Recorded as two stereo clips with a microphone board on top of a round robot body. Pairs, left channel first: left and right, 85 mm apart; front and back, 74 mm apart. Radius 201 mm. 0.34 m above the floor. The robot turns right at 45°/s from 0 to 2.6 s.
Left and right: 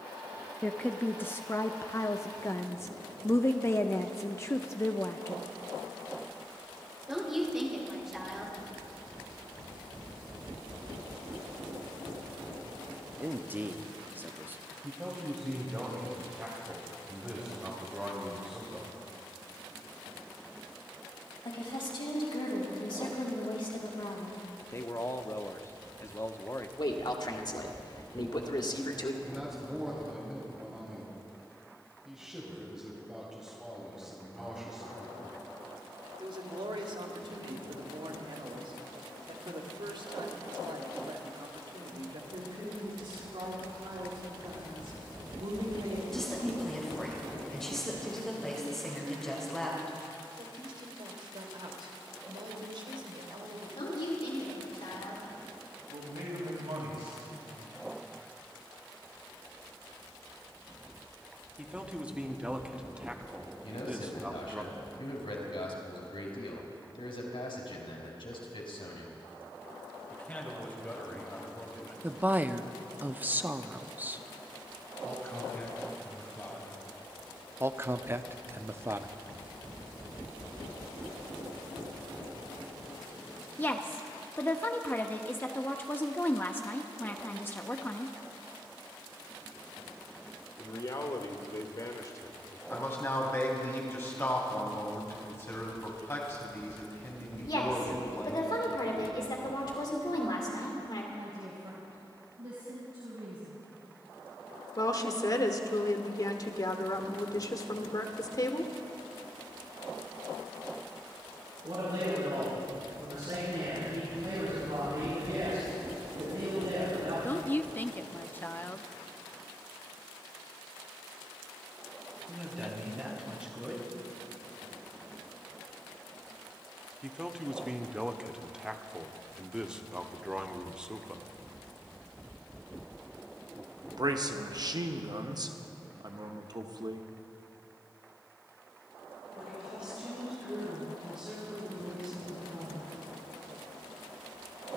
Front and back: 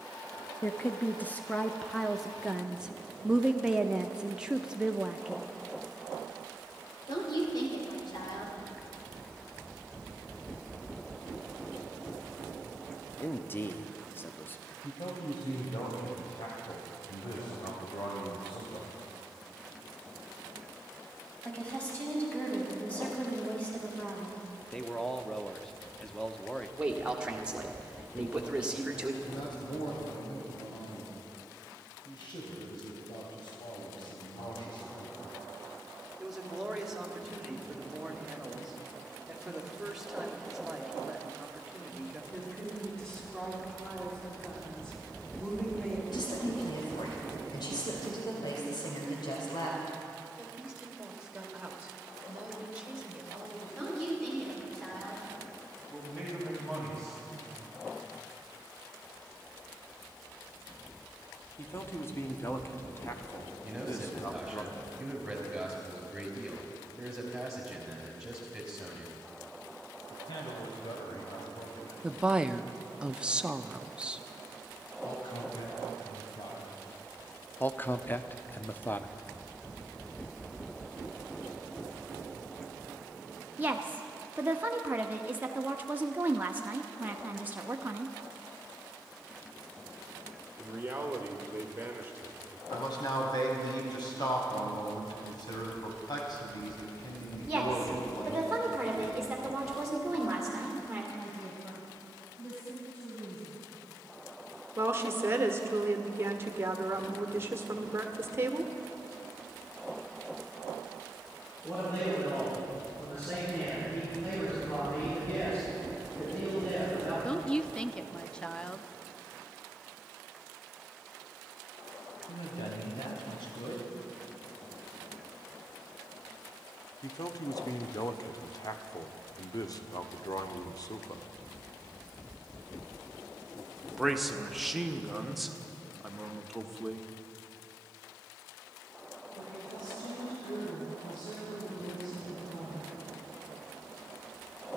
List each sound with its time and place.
0.6 s a woman speaking: 20° left, 0.9 m; by 5.4 s 110° left, 0.9 m
7.1 s a woman speaking: 5° right, 2.5 m
13.2 s a man speaking: 35° right, 1.0 m
14.8 s a man speaking: 15° right, 2.5 m
21.4 s a woman speaking: 70° left, 4 m
24.6 s a man speaking: 80° left, 1.1 m
26.8 s a man speaking: 110° left, 1.9 m
29.2 s a man speaking: 5° right, 3 m
36.2 s a man speaking: 95° right, 2.5 m
42.3 s a woman speaking: 80° right, 5.5 m
46.1 s a woman speaking: 5° left, 3.5 m
50.4 s a woman speaking: 100° right, 2.5 m
53.8 s a woman speaking: 85° left, 6 m
55.9 s a man speaking: 80° right, 3 m
61.6 s a man speaking: 20° right, 1.7 m
63.6 s a man speaking: 100° left, 3.5 m
70.1 s a man speaking: 20° left, 3 m
72.0 s a woman speaking: 120° right, 0.8 m
75.0 s a man speaking: 25° left, 4 m
77.6 s a man speaking: 45° right, 0.9 m
83.6 s a woman speaking: 135° left, 1.1 m
90.6 s a man speaking: 125° left, 1.8 m
92.7 s a man speaking: 30° left, 3 m
97.5 s a woman speaking: 100° left, 2.5 m
101.1 s a woman speaking: 60° right, 3 m
104.8 s a woman speaking: 130° left, 1.5 m
111.6 s a man speaking: 60° right, 6 m
117.2 s a woman speaking: 60° left, 0.8 m
122.3 s a man speaking: 10° right, 3 m
127.0 s a man speaking: 10° right, 1.2 m
134.0 s a man speaking: 90° right, 1.4 m
139.4 s a woman speaking: 15° right, 7 m